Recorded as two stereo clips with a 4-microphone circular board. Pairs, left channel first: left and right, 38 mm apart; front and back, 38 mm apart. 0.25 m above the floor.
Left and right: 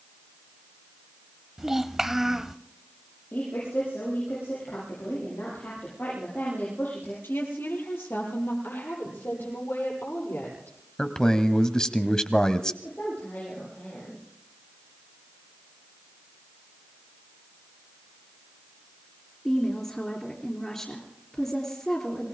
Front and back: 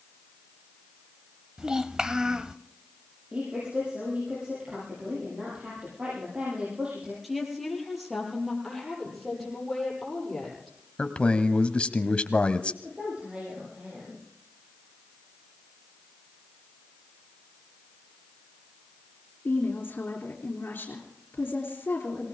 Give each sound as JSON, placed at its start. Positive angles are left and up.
{"t": 1.6, "sound": "a child speaking", "azimuth_deg": -150, "distance_m": 0.7}
{"t": 3.3, "sound": "a woman speaking", "azimuth_deg": 120, "distance_m": 7.5}
{"t": 7.2, "sound": "a woman speaking", "azimuth_deg": 90, "distance_m": 5.5}
{"t": 8.6, "sound": "a woman speaking", "azimuth_deg": 85, "distance_m": 8.5}
{"t": 11.0, "sound": "a man speaking", "azimuth_deg": 30, "distance_m": 1.2}
{"t": 12.8, "sound": "a woman speaking", "azimuth_deg": 130, "distance_m": 7.5}
{"t": 19.4, "sound": "a woman speaking", "azimuth_deg": 20, "distance_m": 3.5}